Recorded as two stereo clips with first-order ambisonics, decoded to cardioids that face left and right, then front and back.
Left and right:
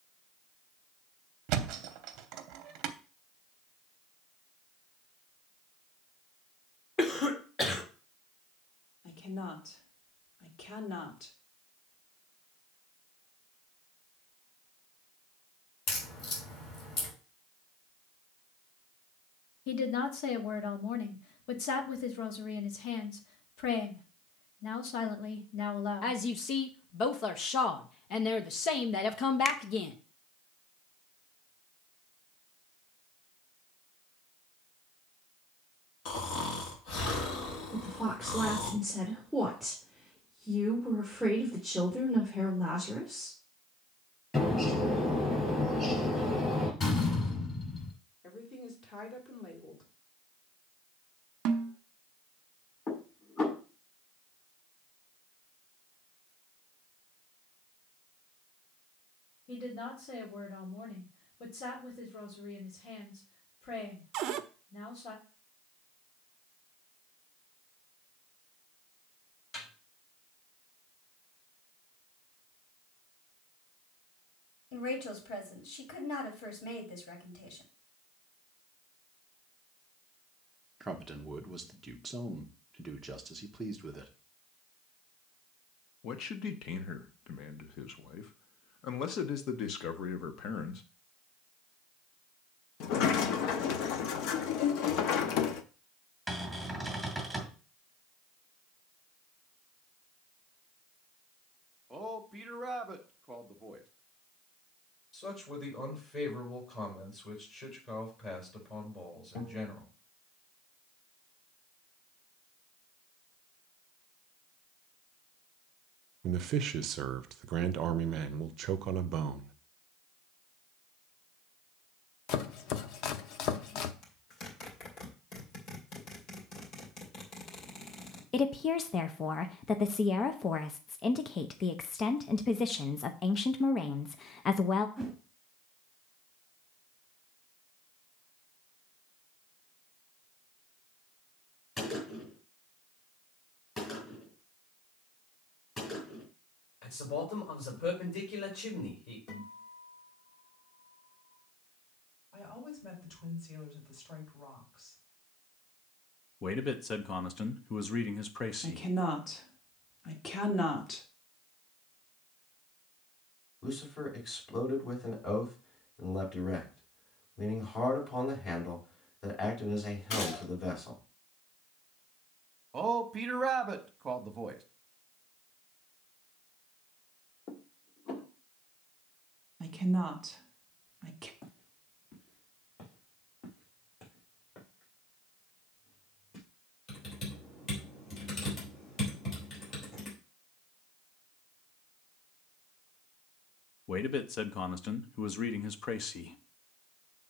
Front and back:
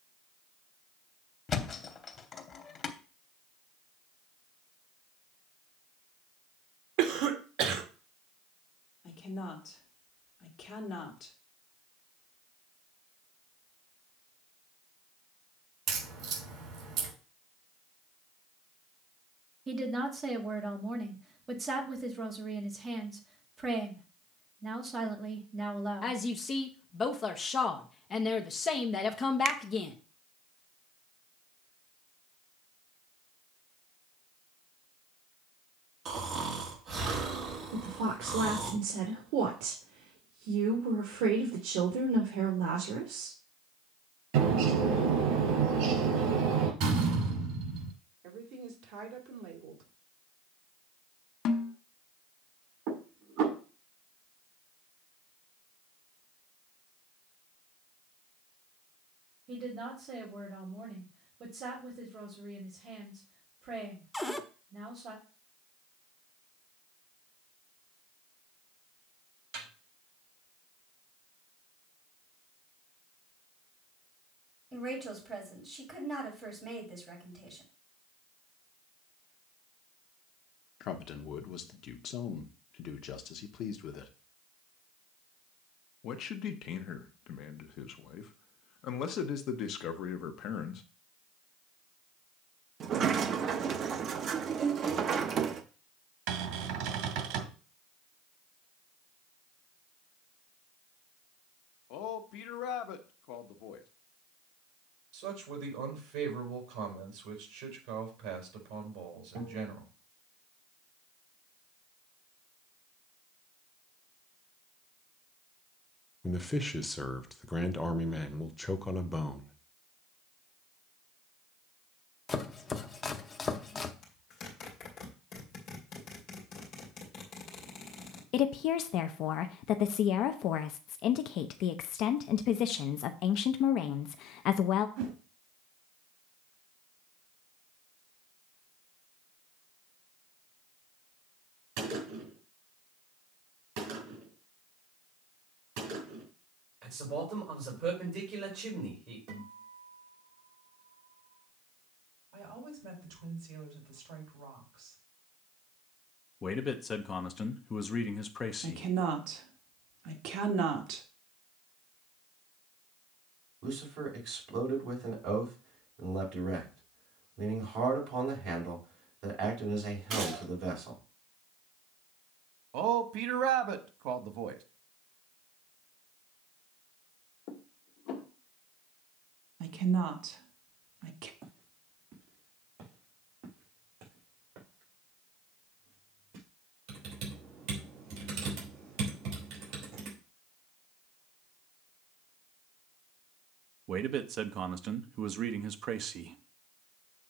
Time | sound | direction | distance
1.5 | a thud | 60° right | 0.8 m
7.0 | a cough | 155° left | 1.9 m
9.0 | a woman speaking | 50° left | 2.5 m
15.9 | a crack | 130° left | 4.5 m
19.7 | a woman speaking | 105° left | 1.7 m
26.0 | a woman speaking | 60° left | 1.1 m
29.4 | a finger snap | 155° left | 0.6 m
36.0 | snoring | 120° left | 2.5 m
37.7 | a woman speaking | straight behind | 3 m
44.3 | a bird | 165° left | 4 m
46.8 | a door slam | 145° left | 6 m
48.2 | a woman speaking | 145° left | 3 m
51.5 | a snare drum | 50° right | 1.1 m
52.9 | dishes clattering | 145° left | 5.5 m
59.5 | a woman speaking | 125° left | 2.5 m
64.1 | a cupboard door | 85° right | 0.6 m
69.5 | a snare drum | 150° left | 6 m
74.7 | a woman speaking | 105° left | 3 m
80.8 | a man speaking | 10° right | 1.0 m
86.0 | a man speaking | 45° left | 1.0 m
92.8 | a sliding door | 120° left | 0.8 m
96.3 | a cupboard door | 175° left | 2 m
101.9 | a man speaking | 10° right | 1.2 m
105.1 | a man speaking | 150° left | 5 m
109.3 | a guitar | 145° left | 6 m
116.2 | a man speaking | 80° right | 0.7 m
122.3 | chopping | 70° left | 0.6 m
124.0 | a zipper | 50° left | 2.5 m
128.3 | a woman speaking | 30° left | 0.6 m
135.0 | a whoosh | straight behind | 1.8 m
141.8 | a gunshot | 165° left | 4.5 m
146.8 | a man speaking | 120° left | 3.5 m
149.3 | a guitar | 145° left | 4 m
152.3 | a woman speaking | 150° left | 6 m
156.4 | a man speaking | 50° left | 0.8 m
158.6 | a woman speaking | 155° left | 1.5 m
163.6 | a man speaking | 140° left | 4.5 m
170.1 | a gunshot | 125° left | 3 m
172.7 | a man speaking | 160° right | 1.0 m
177.5 | dishes clattering | 35° left | 1.7 m
179.6 | a woman speaking | 165° right | 1.3 m
181.4 | footsteps | 130° left | 3.5 m
186.9 | typing on a keyboard | 155° left | 4.5 m
193.9 | a man speaking | 135° left | 0.8 m